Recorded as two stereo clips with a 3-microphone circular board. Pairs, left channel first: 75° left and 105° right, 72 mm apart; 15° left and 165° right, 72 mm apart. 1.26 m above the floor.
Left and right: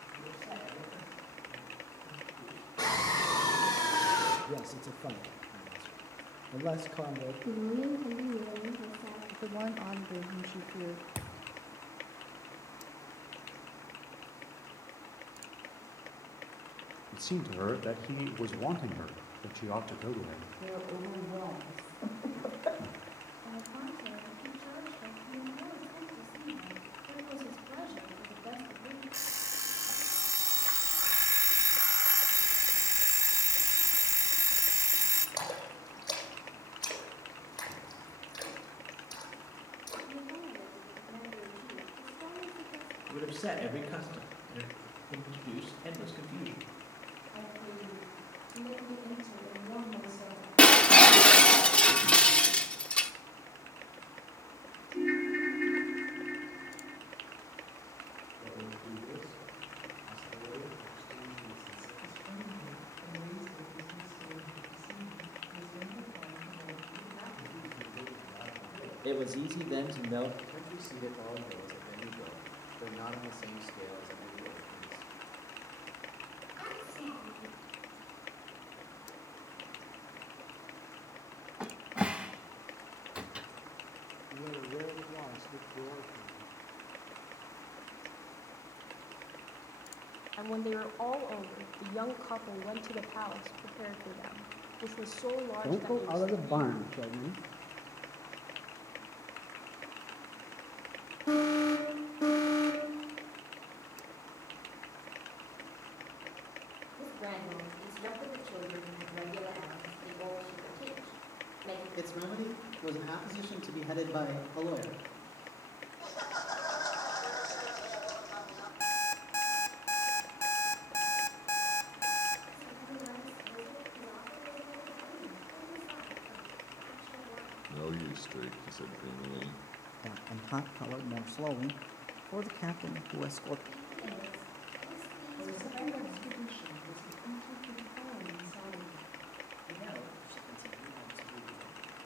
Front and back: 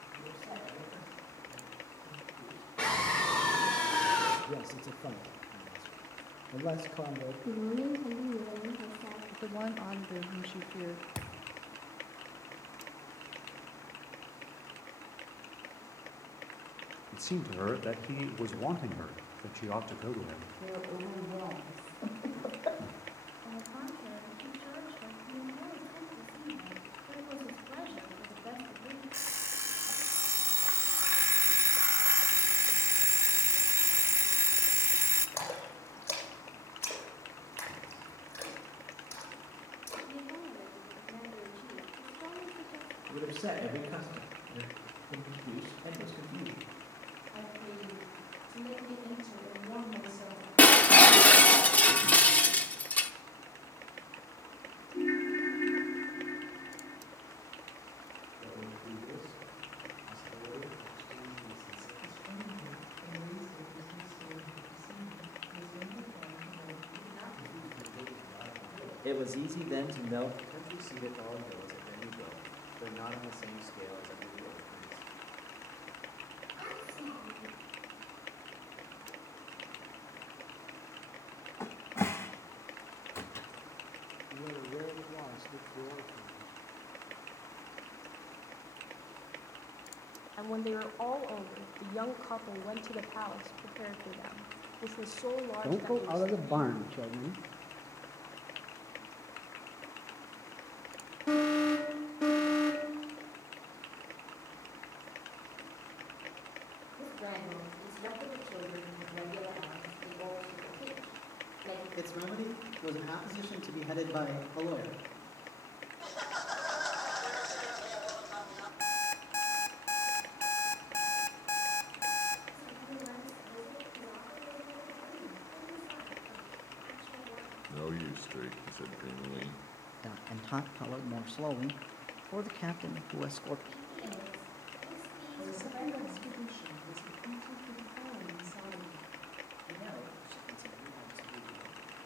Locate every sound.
0.1 s a man speaking: 150° right, 8 m; by 2.7 s 155° right, 6.5 m
2.8 s a scream: 90° left, 5 m
4.5 s a man speaking: 20° right, 1.2 m
7.5 s a woman speaking: 75° right, 1.7 m
9.3 s a woman speaking: 65° right, 0.9 m
11.2 s a thud: 55° right, 0.9 m
17.1 s a man speaking: 60° left, 1.2 m
20.6 s a woman speaking: 130° right, 1.8 m
22.0 s laughter: 35° left, 1.1 m
23.4 s a woman speaking: 100° right, 5 m
29.1 s an alarm clock: 125° right, 0.9 m
35.4 s a splash: 70° left, 7.5 m
40.1 s a woman speaking: 60° right, 2.5 m
43.1 s a man speaking: 165° left, 2.5 m
47.3 s a woman speaking: 110° left, 6.5 m
50.6 s breaking glass: 30° left, 0.9 m
54.9 s a ringtone: 30° right, 1.8 m
58.4 s a man speaking: 175° right, 3.5 m
62.0 s a woman speaking: 135° right, 6.5 m
66.9 s a man speaking: 100° left, 6 m
69.0 s a man speaking: 115° right, 1.3 m
70.4 s a man speaking: 65° left, 2.5 m
76.6 s a child speaking: 170° left, 6 m
81.6 s a cupboard door: 35° right, 0.7 m
84.3 s a man speaking: 35° left, 1.1 m
90.4 s a woman speaking: 50° left, 1.0 m
95.6 s a man speaking: 115° left, 0.8 m
101.3 s an alarm: 95° left, 4 m
107.0 s a woman speaking: 135° right, 4.5 m
112.0 s a man speaking: 55° left, 2.5 m
116.0 s laughter: 105° left, 1.6 m
118.8 s an alarm clock: 45° left, 0.8 m
122.5 s a woman speaking: 135° left, 7.5 m
127.7 s a man speaking: 75° left, 0.8 m
130.0 s a man speaking: 85° left, 0.6 m
133.7 s a woman speaking: 115° left, 9 m
135.4 s a woman speaking: 145° left, 3 m
139.7 s a man speaking: 135° left, 2.5 m